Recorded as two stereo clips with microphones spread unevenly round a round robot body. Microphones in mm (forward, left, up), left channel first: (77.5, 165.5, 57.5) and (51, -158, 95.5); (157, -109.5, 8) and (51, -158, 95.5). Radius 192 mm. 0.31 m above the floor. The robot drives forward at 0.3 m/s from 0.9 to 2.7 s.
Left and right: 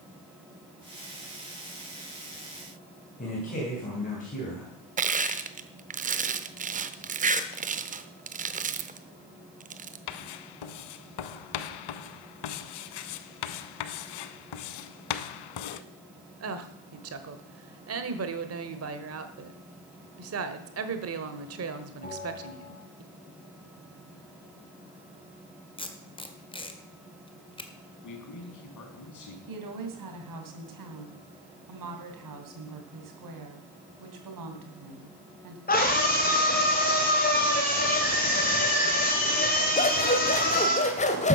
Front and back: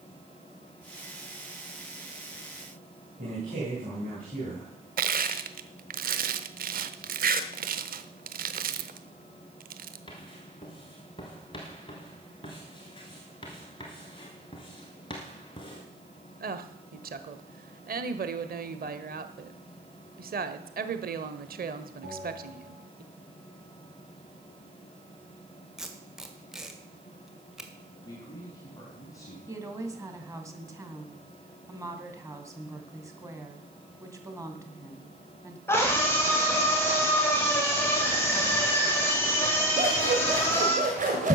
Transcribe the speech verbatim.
In a cave on Mount Hira. Oh, he chuckled. Anybody would know you by your outfit. Besides, everybody along the trail has been expecting you. We agreed to keep our own seat. He had always had a house in town, a moderate house in Berkeley Square, which belonged to him. And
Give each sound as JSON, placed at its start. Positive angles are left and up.
{"t": 3.2, "sound": "a man speaking", "azimuth_deg": 145, "distance_m": 3.0}
{"t": 5.0, "sound": "crushing", "azimuth_deg": -155, "distance_m": 0.8}
{"t": 10.1, "sound": "writing", "azimuth_deg": 90, "distance_m": 0.8}
{"t": 16.4, "sound": "a woman speaking", "azimuth_deg": -135, "distance_m": 1.3}
{"t": 22.0, "sound": "a bell", "azimuth_deg": 150, "distance_m": 2.5}
{"t": 25.8, "sound": "tape being pulled", "azimuth_deg": 35, "distance_m": 1.7}
{"t": 28.0, "sound": "a man speaking", "azimuth_deg": 65, "distance_m": 4.0}
{"t": 29.5, "sound": "a woman speaking", "azimuth_deg": -75, "distance_m": 2.5}
{"t": 35.7, "sound": "a scream", "azimuth_deg": 35, "distance_m": 1.8}
{"t": 39.8, "sound": "scissors", "azimuth_deg": 145, "distance_m": 1.4}